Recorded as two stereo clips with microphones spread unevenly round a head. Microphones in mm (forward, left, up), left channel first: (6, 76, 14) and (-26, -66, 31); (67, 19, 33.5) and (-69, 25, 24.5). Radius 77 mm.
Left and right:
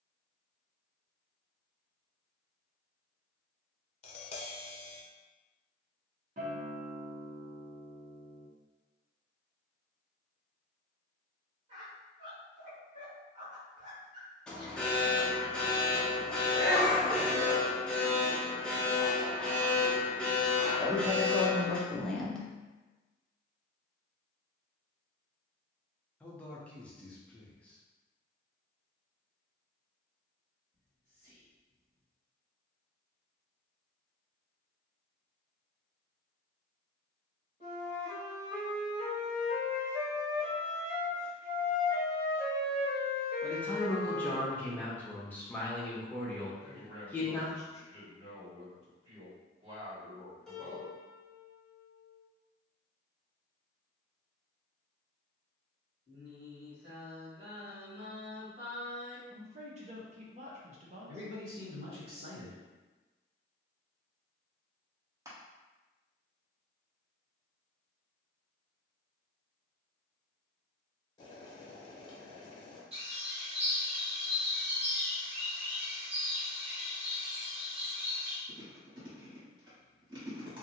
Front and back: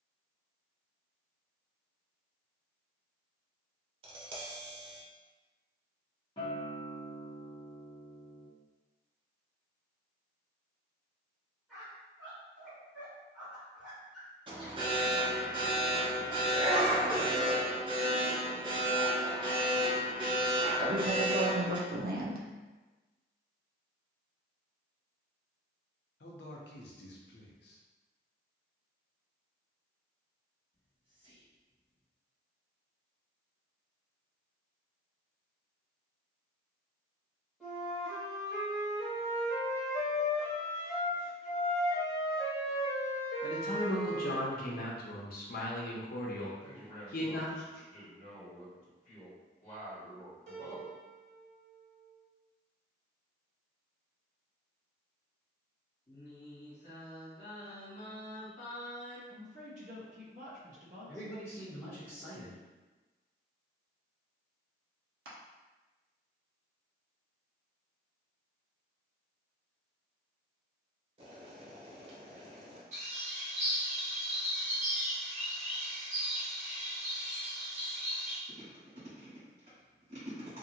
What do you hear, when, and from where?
4.0 s tapping: 125° left, 0.7 m
6.4 s a guitar: 65° right, 1.3 m
11.7 s a squeak: 90° right, 1.8 m
14.5 s an alarm: 170° left, 0.6 m
20.8 s a woman speaking: 165° left, 0.6 m
26.2 s a man speaking: 5° right, 0.7 m
30.7 s whispering: 125° right, 1.8 m
37.6 s a flute: 85° right, 1.5 m
43.4 s a man speaking: straight ahead, 0.8 m
46.6 s a man speaking: 50° right, 1.7 m
50.5 s a piano: 170° left, 1.0 m
56.1 s singing: 45° right, 1.5 m
59.3 s a woman speaking: 140° right, 0.7 m
61.1 s a man speaking: 75° right, 1.3 m
65.2 s crushing: 170° right, 0.8 m
71.2 s boiling: 140° left, 0.8 m
72.9 s a bird: 140° right, 1.0 m
78.5 s chewing: 145° right, 1.9 m